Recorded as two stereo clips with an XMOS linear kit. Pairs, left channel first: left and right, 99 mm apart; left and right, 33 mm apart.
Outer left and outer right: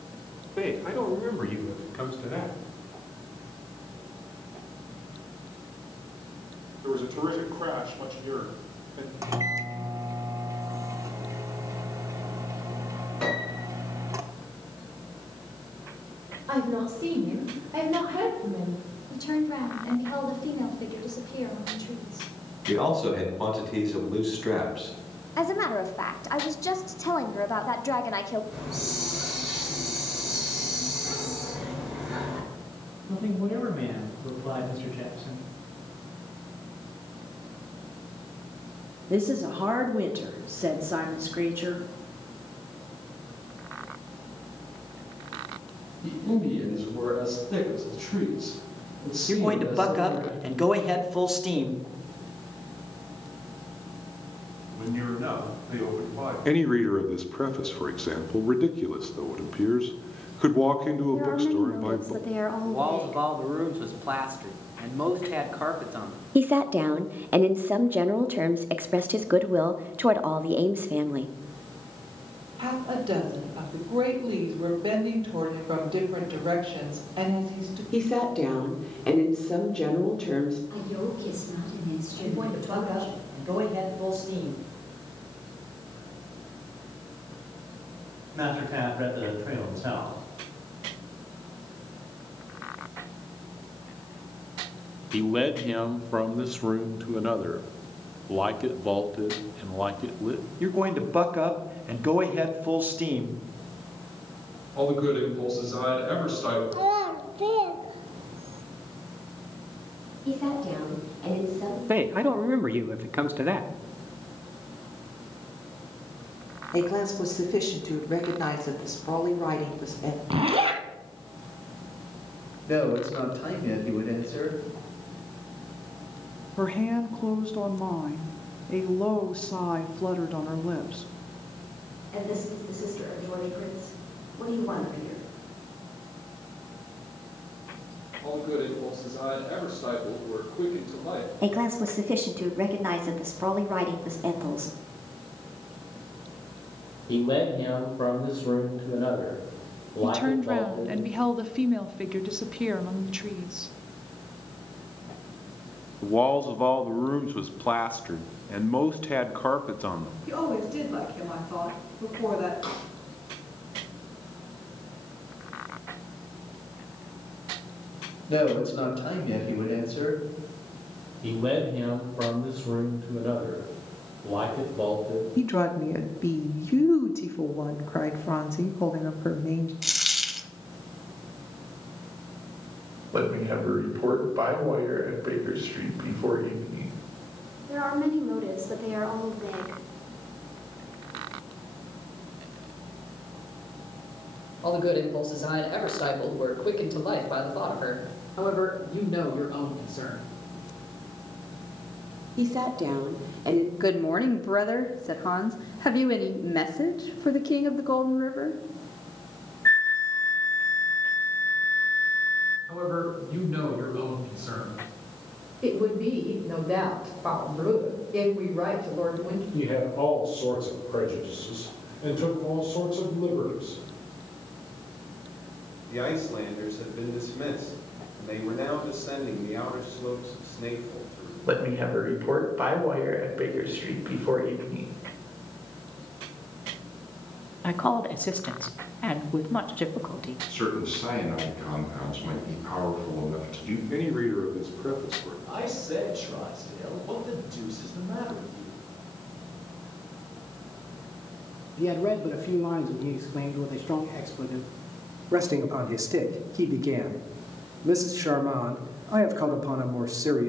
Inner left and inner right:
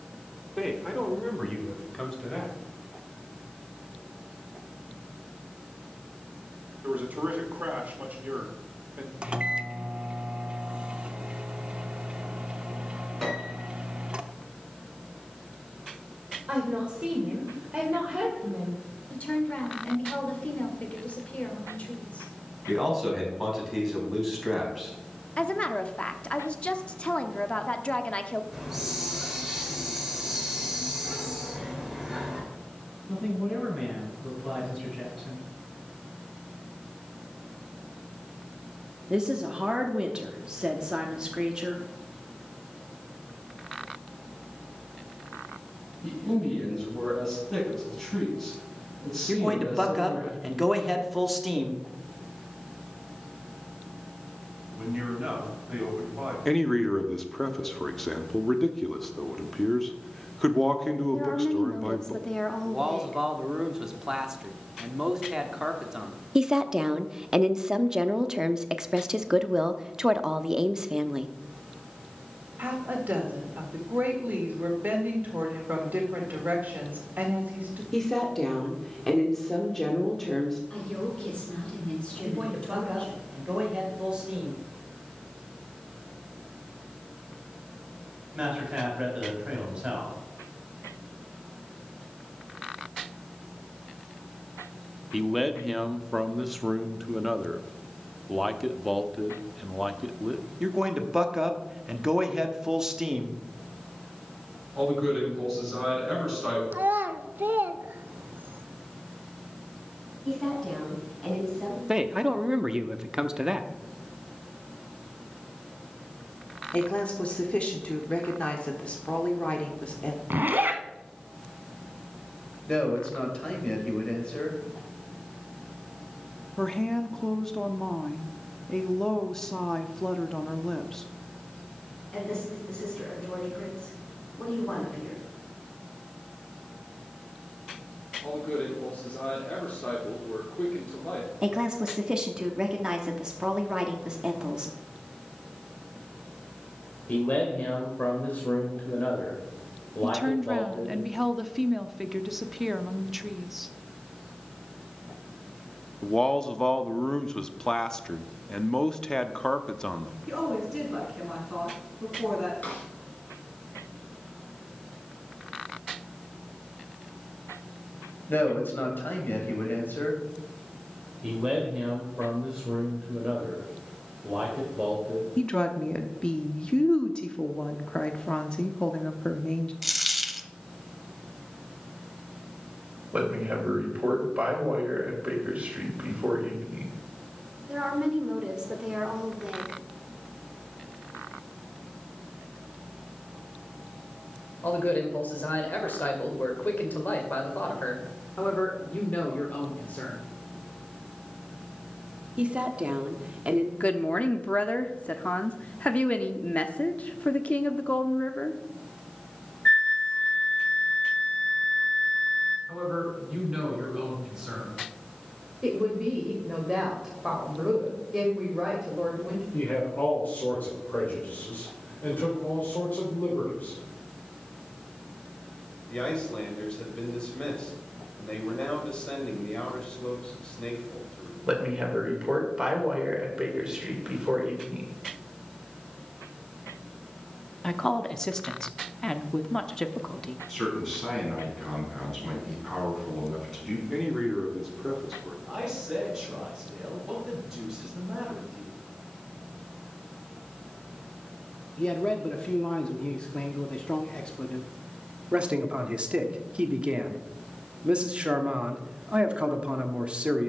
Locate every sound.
0.6 s a man speaking: 5° left (ahead or behind), 1.3 m; by 2.6 s 15° left (ahead or behind), 2.5 m
6.8 s a man speaking: 55° right (ahead or behind), 2.0 m
9.2 s a microwave: 35° right (ahead or behind), 0.7 m
13.2 s a piano: 10° left (ahead or behind), 3.5 m
16.5 s a woman speaking: 35° right (ahead or behind), 2 m
19.1 s a woman speaking: 45° left (ahead or behind), 1.9 m
22.7 s a man speaking: centre (ahead or behind), 3.5 m
25.4 s a woman speaking: 35° left (ahead or behind), 0.8 m
28.5 s a hiss: 5° right (ahead or behind), 5.5 m
33.1 s a man speaking: 15° left (ahead or behind), 4.5 m
39.1 s a woman speaking: 25° right (ahead or behind), 1.0 m
46.0 s a man speaking: 10° left (ahead or behind), 5.5 m
49.3 s a man speaking: 5° right (ahead or behind), 1.3 m
54.8 s a man speaking: 25° right (ahead or behind), 3.5 m
56.5 s a man speaking: 5° left (ahead or behind), 0.9 m
61.1 s a woman speaking: 15° left (ahead or behind), 0.7 m
62.6 s a man speaking: 20° right (ahead or behind), 1.2 m
66.3 s a woman speaking: 20° right (ahead or behind), 0.6 m
72.6 s a woman speaking: 60° right (ahead or behind), 1.8 m
77.9 s a woman speaking: 10° left (ahead or behind), 1.3 m
80.7 s a woman speaking: 30° left (ahead or behind), 6.5 m
82.2 s a man speaking: 30° right (ahead or behind), 2.5 m
88.3 s a man speaking: 30° right (ahead or behind), 3.5 m
95.1 s a man speaking: 5° right (ahead or behind), 0.7 m
100.6 s a man speaking: 20° right (ahead or behind), 1.0 m
104.8 s a man speaking: centre (ahead or behind), 6 m
106.7 s a child speaking: 75° right (ahead or behind), 0.8 m
110.2 s a woman speaking: 10° left (ahead or behind), 5.5 m
111.9 s a man speaking: 20° right (ahead or behind), 0.7 m
116.7 s a woman speaking: 40° left (ahead or behind), 1.2 m
120.3 s a zipper: 75° right (ahead or behind), 1.0 m
122.7 s a man speaking: 25° left (ahead or behind), 3 m
126.6 s a woman speaking: 10° left (ahead or behind), 0.6 m
132.1 s a woman speaking: 20° left (ahead or behind), 6 m
138.2 s a man speaking: 45° left (ahead or behind), 1.9 m
141.4 s a woman speaking: 25° right (ahead or behind), 1.0 m
147.1 s a man speaking: 50° left (ahead or behind), 1.9 m
150.0 s a woman speaking: 5° right (ahead or behind), 0.6 m
156.0 s a man speaking: 15° left (ahead or behind), 0.6 m
160.3 s a woman speaking: 5° right (ahead or behind), 5.5 m
162.6 s a snare drum: 55° left (ahead or behind), 3 m
168.3 s a man speaking: 75° left (ahead or behind), 3 m
171.2 s a man speaking: 5° right (ahead or behind), 2 m
175.4 s a woman speaking: 25° left (ahead or behind), 0.8 m
179.8 s a dropped coin: centre (ahead or behind), 0.6 m
183.1 s a man speaking: 30° right (ahead or behind), 2.5 m
187.7 s a woman speaking: 20° right (ahead or behind), 1.6 m
194.6 s a man speaking: 60° left (ahead or behind), 2 m
198.4 s a man speaking: 55° left (ahead or behind), 1.4 m
202.4 s a woman speaking: 40° right (ahead or behind), 1.1 m
203.8 s a woman speaking: 40° left (ahead or behind), 0.8 m
209.7 s a flute: 25° left (ahead or behind), 0.8 m
212.7 s a man speaking: 15° right (ahead or behind), 6 m
215.6 s a woman speaking: 10° right (ahead or behind), 2.0 m
219.5 s a man speaking: 55° left (ahead or behind), 2.5 m
225.9 s a man speaking: 25° left (ahead or behind), 3 m
231.5 s a man speaking: 20° right (ahead or behind), 2.5 m
237.6 s a woman speaking: 15° left (ahead or behind), 0.7 m
240.5 s a man speaking: 10° left (ahead or behind), 4.5 m
243.9 s a man speaking: centre (ahead or behind), 1.2 m
245.4 s a man speaking: 5° right (ahead or behind), 3.5 m
251.8 s a man speaking: 30° left (ahead or behind), 0.8 m
255.3 s a man speaking: 35° right (ahead or behind), 1.1 m